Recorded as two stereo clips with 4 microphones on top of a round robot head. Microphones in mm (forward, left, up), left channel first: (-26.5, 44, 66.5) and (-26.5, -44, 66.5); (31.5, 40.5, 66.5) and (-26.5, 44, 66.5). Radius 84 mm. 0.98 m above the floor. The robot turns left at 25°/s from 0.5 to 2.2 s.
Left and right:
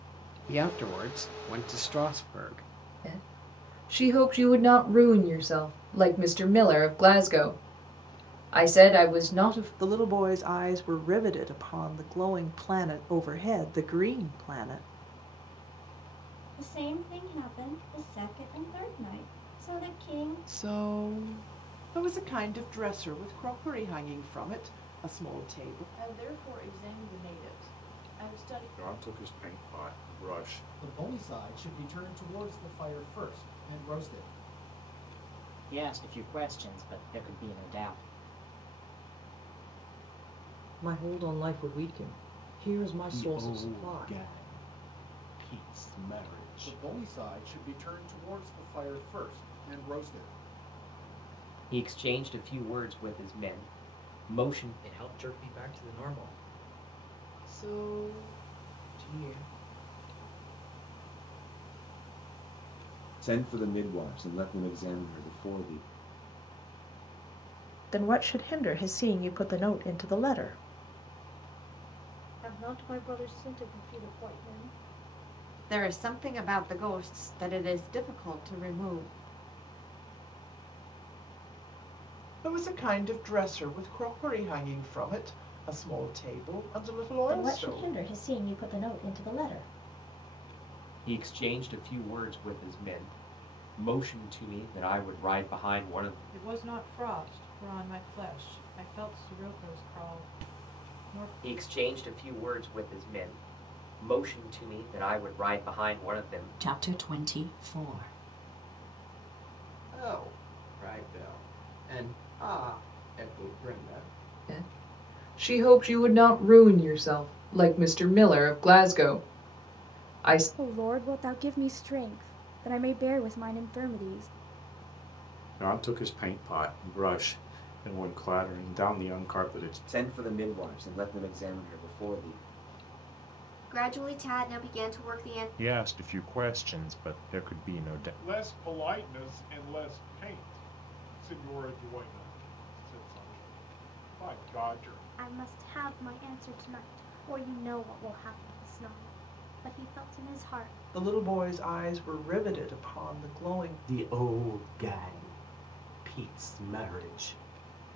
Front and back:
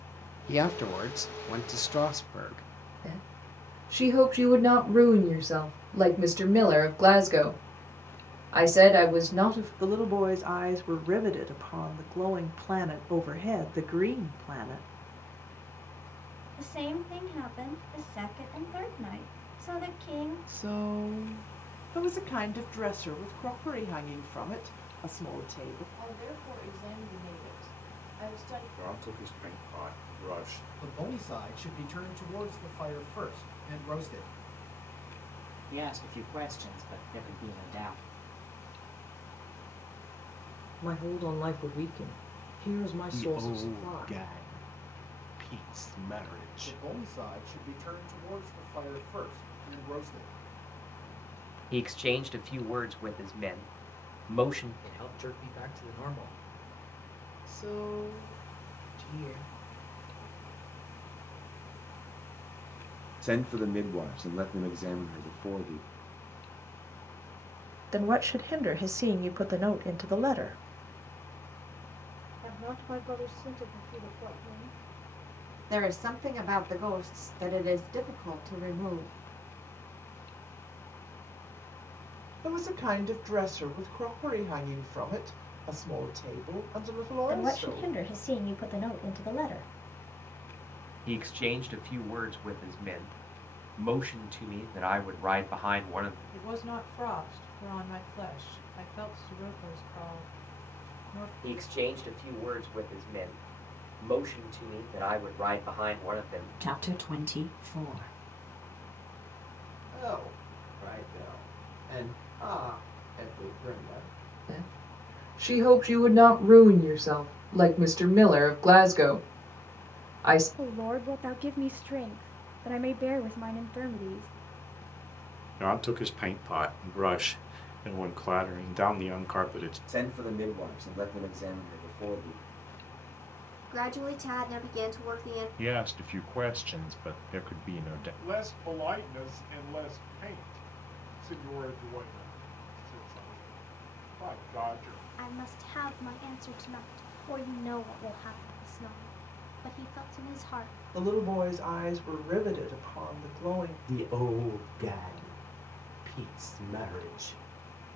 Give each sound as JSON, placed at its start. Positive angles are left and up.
{"t": 0.5, "sound": "a man speaking", "azimuth_deg": 25, "distance_m": 0.6}
{"t": 3.0, "sound": "a woman speaking", "azimuth_deg": -155, "distance_m": 1.7}
{"t": 9.8, "sound": "a woman speaking", "azimuth_deg": -140, "distance_m": 0.7}
{"t": 16.6, "sound": "a woman speaking", "azimuth_deg": 100, "distance_m": 1.0}
{"t": 20.5, "sound": "a woman speaking", "azimuth_deg": -165, "distance_m": 0.6}
{"t": 21.9, "sound": "a woman speaking", "azimuth_deg": -20, "distance_m": 0.7}
{"t": 25.9, "sound": "a woman speaking", "azimuth_deg": -165, "distance_m": 2.0}
{"t": 28.8, "sound": "a man speaking", "azimuth_deg": -155, "distance_m": 2.5}
{"t": 30.8, "sound": "a man speaking", "azimuth_deg": 55, "distance_m": 1.5}
{"t": 35.7, "sound": "a man speaking", "azimuth_deg": -150, "distance_m": 2.0}
{"t": 40.8, "sound": "a woman speaking", "azimuth_deg": -50, "distance_m": 0.7}
{"t": 43.1, "sound": "a man speaking", "azimuth_deg": 80, "distance_m": 0.7}
{"t": 46.6, "sound": "a man speaking", "azimuth_deg": -155, "distance_m": 1.9}
{"t": 51.7, "sound": "a man speaking", "azimuth_deg": 95, "distance_m": 1.0}
{"t": 54.8, "sound": "a man speaking", "azimuth_deg": 0, "distance_m": 1.1}
{"t": 57.5, "sound": "a woman speaking", "azimuth_deg": 55, "distance_m": 1.2}
{"t": 63.2, "sound": "a man speaking", "azimuth_deg": 100, "distance_m": 0.6}
{"t": 67.9, "sound": "a woman speaking", "azimuth_deg": 145, "distance_m": 0.7}
{"t": 72.4, "sound": "a woman speaking", "azimuth_deg": 170, "distance_m": 1.8}
{"t": 75.7, "sound": "a woman speaking", "azimuth_deg": -170, "distance_m": 1.4}
{"t": 82.4, "sound": "a woman speaking", "azimuth_deg": 170, "distance_m": 1.7}
{"t": 87.3, "sound": "a woman speaking", "azimuth_deg": 45, "distance_m": 1.5}
{"t": 91.1, "sound": "a man speaking", "azimuth_deg": 110, "distance_m": 1.0}
{"t": 96.3, "sound": "a woman speaking", "azimuth_deg": -20, "distance_m": 1.3}
{"t": 101.4, "sound": "a man speaking", "azimuth_deg": -170, "distance_m": 2.0}
{"t": 106.6, "sound": "a woman speaking", "azimuth_deg": -135, "distance_m": 1.2}
{"t": 109.9, "sound": "a woman speaking", "azimuth_deg": -160, "distance_m": 2.5}
{"t": 114.5, "sound": "a woman speaking", "azimuth_deg": -170, "distance_m": 2.5}
{"t": 120.6, "sound": "a woman speaking", "azimuth_deg": -135, "distance_m": 0.6}
{"t": 125.6, "sound": "a man speaking", "azimuth_deg": 100, "distance_m": 1.0}
{"t": 129.9, "sound": "a man speaking", "azimuth_deg": -160, "distance_m": 2.0}
{"t": 133.7, "sound": "a woman speaking", "azimuth_deg": 170, "distance_m": 2.5}
{"t": 135.6, "sound": "a man speaking", "azimuth_deg": -135, "distance_m": 0.5}
{"t": 138.2, "sound": "a man speaking", "azimuth_deg": 160, "distance_m": 1.7}
{"t": 145.2, "sound": "a woman speaking", "azimuth_deg": -25, "distance_m": 0.6}
{"t": 150.9, "sound": "a woman speaking", "azimuth_deg": 170, "distance_m": 1.6}
{"t": 153.9, "sound": "a man speaking", "azimuth_deg": -160, "distance_m": 2.5}